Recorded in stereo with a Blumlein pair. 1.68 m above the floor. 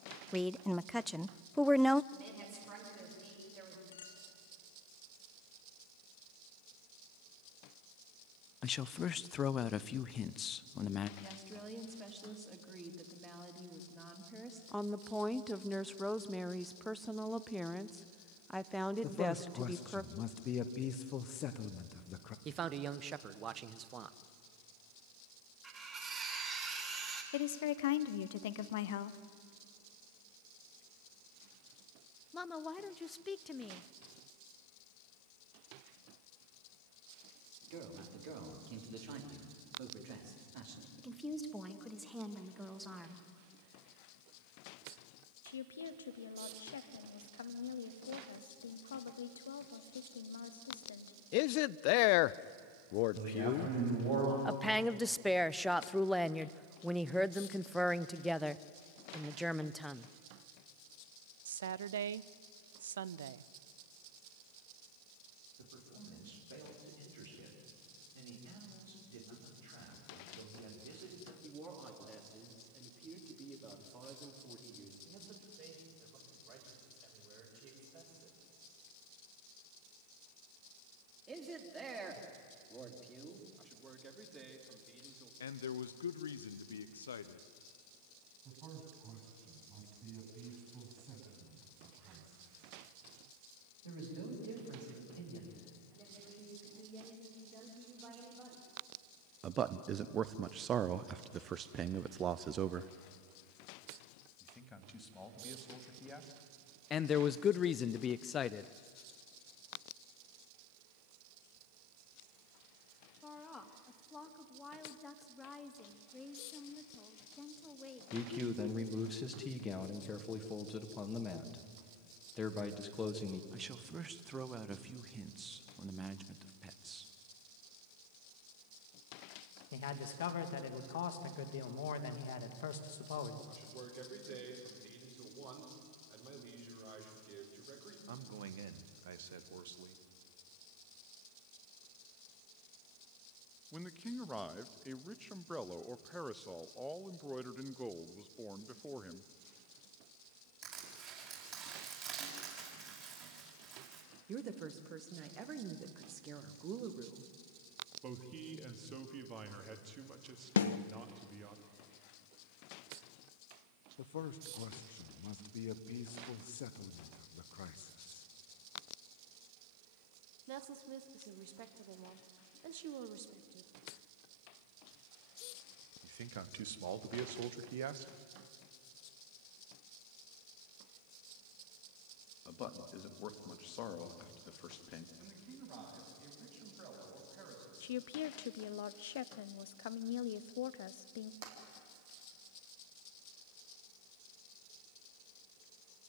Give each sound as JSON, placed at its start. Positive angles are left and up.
{"t": 0.3, "sound": "a woman speaking", "azimuth_deg": 0, "distance_m": 0.5}
{"t": 2.1, "sound": "a woman speaking", "azimuth_deg": -40, "distance_m": 7.5}
{"t": 3.9, "sound": "a clink", "azimuth_deg": 65, "distance_m": 2.0}
{"t": 8.6, "sound": "a man speaking", "azimuth_deg": 25, "distance_m": 0.7}
{"t": 11.2, "sound": "a woman speaking", "azimuth_deg": -15, "distance_m": 3.5}
{"t": 14.7, "sound": "a woman speaking", "azimuth_deg": 0, "distance_m": 1.0}
{"t": 19.0, "sound": "a man speaking", "azimuth_deg": 35, "distance_m": 1.2}
{"t": 22.4, "sound": "a man speaking", "azimuth_deg": -25, "distance_m": 1.1}
{"t": 25.6, "sound": "cutlery clinking", "azimuth_deg": -25, "distance_m": 3.5}
{"t": 27.3, "sound": "a woman speaking", "azimuth_deg": 55, "distance_m": 1.1}
{"t": 32.3, "sound": "a woman speaking", "azimuth_deg": 15, "distance_m": 0.8}
{"t": 37.7, "sound": "a man speaking", "azimuth_deg": -50, "distance_m": 4.0}
{"t": 41.0, "sound": "a woman speaking", "azimuth_deg": 0, "distance_m": 2.5}
{"t": 45.4, "sound": "a woman speaking", "azimuth_deg": 70, "distance_m": 1.6}
{"t": 51.3, "sound": "a man speaking", "azimuth_deg": 45, "distance_m": 0.5}
{"t": 53.1, "sound": "a man speaking", "azimuth_deg": -70, "distance_m": 9.0}
{"t": 54.5, "sound": "a woman speaking", "azimuth_deg": 0, "distance_m": 0.7}
{"t": 61.5, "sound": "a woman speaking", "azimuth_deg": -65, "distance_m": 0.5}
{"t": 65.6, "sound": "a man speaking", "azimuth_deg": -65, "distance_m": 4.0}
{"t": 71.4, "sound": "a woman speaking", "azimuth_deg": -30, "distance_m": 3.5}
{"t": 75.0, "sound": "a man speaking", "azimuth_deg": -45, "distance_m": 8.5}
{"t": 81.3, "sound": "a man speaking", "azimuth_deg": -15, "distance_m": 4.0}
{"t": 83.6, "sound": "a man speaking", "azimuth_deg": -20, "distance_m": 4.0}
{"t": 85.4, "sound": "a man speaking", "azimuth_deg": 65, "distance_m": 0.8}
{"t": 88.5, "sound": "a man speaking", "azimuth_deg": -30, "distance_m": 9.0}
{"t": 93.8, "sound": "a man speaking", "azimuth_deg": -65, "distance_m": 8.0}
{"t": 95.9, "sound": "a woman speaking", "azimuth_deg": -35, "distance_m": 5.5}
{"t": 99.4, "sound": "a man speaking", "azimuth_deg": -25, "distance_m": 0.8}
{"t": 104.4, "sound": "a man speaking", "azimuth_deg": 15, "distance_m": 3.0}
{"t": 106.9, "sound": "a man speaking", "azimuth_deg": 25, "distance_m": 0.5}
{"t": 113.2, "sound": "a woman speaking", "azimuth_deg": 10, "distance_m": 2.5}
{"t": 118.1, "sound": "a man speaking", "azimuth_deg": 15, "distance_m": 1.9}
{"t": 123.5, "sound": "a man speaking", "azimuth_deg": -15, "distance_m": 1.5}
{"t": 129.7, "sound": "a man speaking", "azimuth_deg": 60, "distance_m": 2.0}
{"t": 133.5, "sound": "a man speaking", "azimuth_deg": -50, "distance_m": 5.5}
{"t": 138.1, "sound": "a man speaking", "azimuth_deg": -60, "distance_m": 1.4}
{"t": 143.7, "sound": "a man speaking", "azimuth_deg": 0, "distance_m": 1.0}
{"t": 150.6, "sound": "crushing", "azimuth_deg": -35, "distance_m": 7.0}
{"t": 154.3, "sound": "a woman speaking", "azimuth_deg": -35, "distance_m": 2.0}
{"t": 158.0, "sound": "a man speaking", "azimuth_deg": -30, "distance_m": 2.5}
{"t": 160.6, "sound": "a snare drum", "azimuth_deg": 65, "distance_m": 0.8}
{"t": 164.0, "sound": "a man speaking", "azimuth_deg": 60, "distance_m": 1.1}
{"t": 170.5, "sound": "a woman speaking", "azimuth_deg": -50, "distance_m": 1.5}
{"t": 176.0, "sound": "a man speaking", "azimuth_deg": -55, "distance_m": 1.3}
{"t": 182.4, "sound": "a man speaking", "azimuth_deg": 40, "distance_m": 2.0}
{"t": 185.2, "sound": "a man speaking", "azimuth_deg": -45, "distance_m": 8.5}
{"t": 187.8, "sound": "a woman speaking", "azimuth_deg": 55, "distance_m": 0.8}
{"t": 191.4, "sound": "tapping", "azimuth_deg": -50, "distance_m": 4.0}